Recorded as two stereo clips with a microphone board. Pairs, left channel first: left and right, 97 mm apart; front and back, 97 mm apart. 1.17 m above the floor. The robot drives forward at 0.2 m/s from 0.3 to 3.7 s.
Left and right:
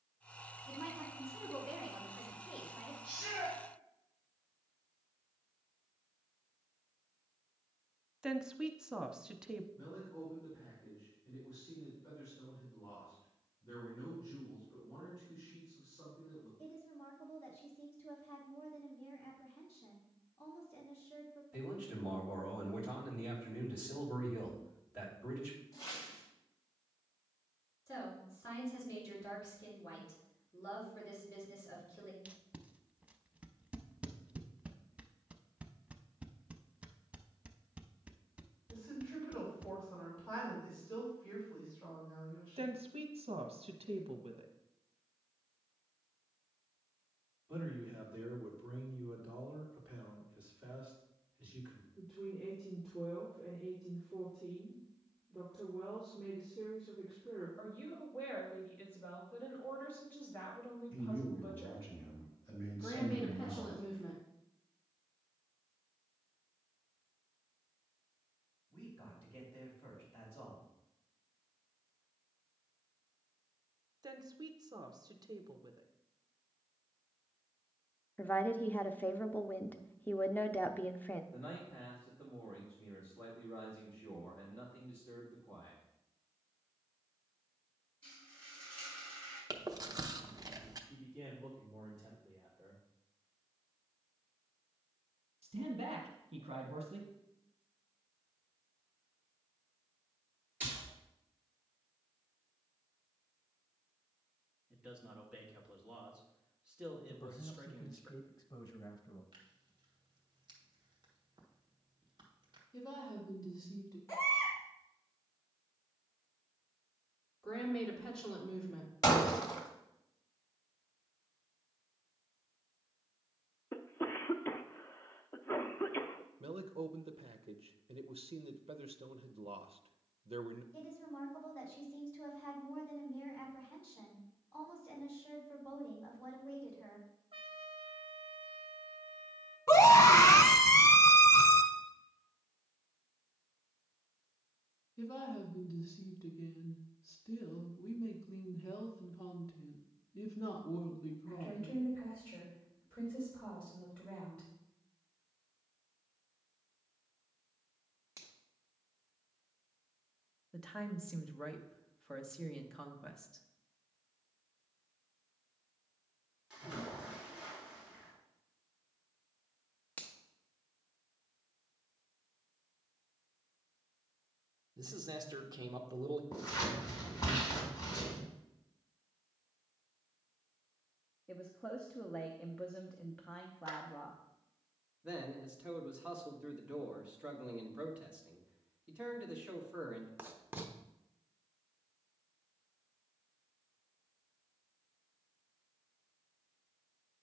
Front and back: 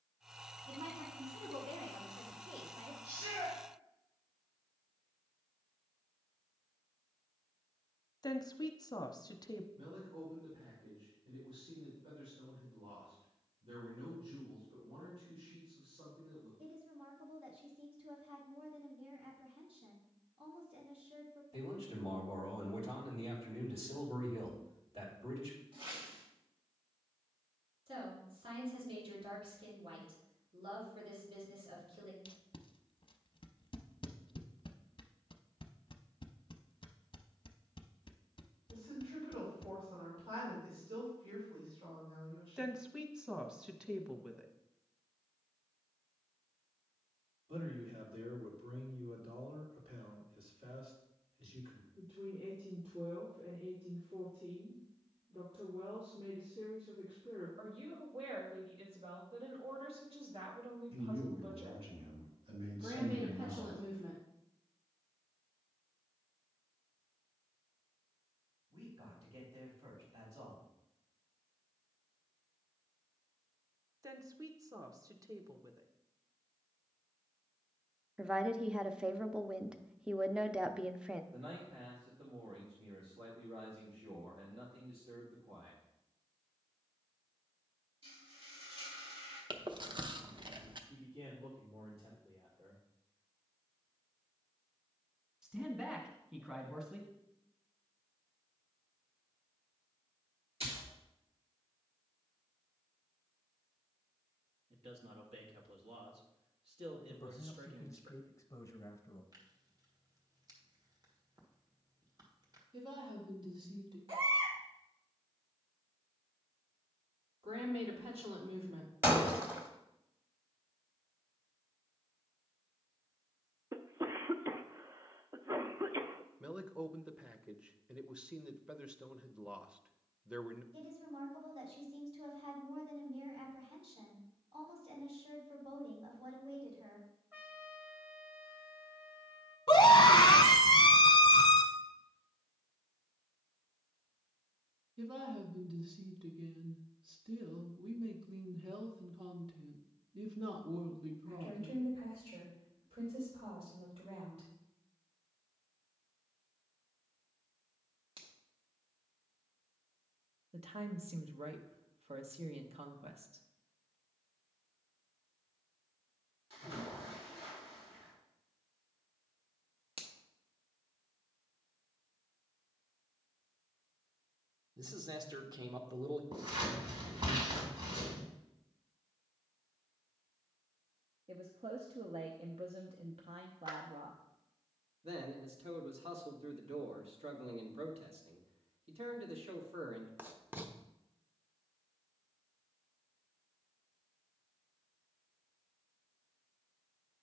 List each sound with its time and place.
0.7 s a woman speaking: 175° left, 2 m
3.0 s a shout: straight behind, 4.5 m
8.2 s a woman speaking: 10° right, 0.6 m
9.8 s a man speaking: 155° left, 4 m
16.6 s a woman speaking: 155° left, 1.2 m
21.5 s a man speaking: 170° right, 3.5 m
25.7 s a whoosh: 140° left, 1.5 m
27.9 s a woman speaking: 150° left, 3.5 m
32.2 s tape being pulled: 15° right, 0.5 m
38.7 s a woman speaking: 165° left, 4.5 m
42.6 s a woman speaking: 100° right, 1.0 m
47.5 s a man speaking: 165° right, 2.5 m
51.9 s a woman speaking: 175° right, 3 m
57.6 s a woman speaking: 160° left, 2 m
60.9 s a man speaking: 160° left, 4 m
62.8 s a woman speaking: 140° left, 1.7 m
68.7 s a man speaking: 155° left, 2.5 m
74.0 s a woman speaking: 130° right, 0.9 m
78.2 s a woman speaking: 115° left, 0.5 m
81.3 s a man speaking: 165° left, 1.9 m
88.0 s frying: 165° left, 4.5 m
89.5 s chewing: 140° right, 0.7 m
90.9 s a man speaking: 175° right, 2 m
95.4 s a man speaking: 95° right, 1.2 m
100.6 s a splash: 160° right, 3 m
104.7 s a man speaking: 170° right, 1.9 m
107.1 s a man speaking: 45° left, 0.8 m
109.3 s tearing paper: 130° right, 1.5 m
112.7 s a woman speaking: 145° left, 3 m
114.1 s a baby crying: 150° left, 2.5 m
117.4 s a woman speaking: 175° left, 2.5 m
119.0 s breaking glass: 125° left, 1.3 m
123.7 s a cough: 140° left, 0.5 m
126.4 s a man speaking: 100° right, 0.6 m
130.7 s a woman speaking: 160° left, 3.5 m
137.3 s a trumpet: 110° right, 1.1 m
139.7 s a scream: 40° left, 0.9 m
145.0 s a woman speaking: 145° left, 0.8 m
151.3 s a woman speaking: 170° left, 4 m
158.2 s a finger snap: 150° right, 1.1 m
160.5 s a woman speaking: 175° left, 0.9 m
166.5 s a splash: 175° right, 3.5 m
170.0 s a finger snap: 165° left, 0.9 m
174.8 s a man speaking: 135° right, 1.0 m
176.3 s scissors: 150° left, 2.5 m
181.3 s a woman speaking: 170° left, 0.7 m
183.7 s a clap: 140° right, 2 m
185.0 s a man speaking: 165° right, 1.5 m
190.2 s writing: 135° right, 0.7 m